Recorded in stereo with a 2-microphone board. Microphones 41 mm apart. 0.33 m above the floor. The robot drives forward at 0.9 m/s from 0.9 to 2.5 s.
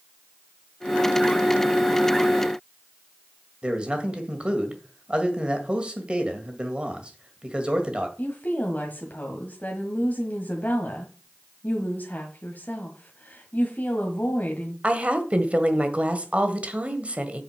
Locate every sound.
3.6 s a man speaking: 25° right (ahead or behind), 1.9 m
8.2 s a woman speaking: 45° left (ahead or behind), 1.5 m
14.8 s a woman speaking: 35° right (ahead or behind), 1.4 m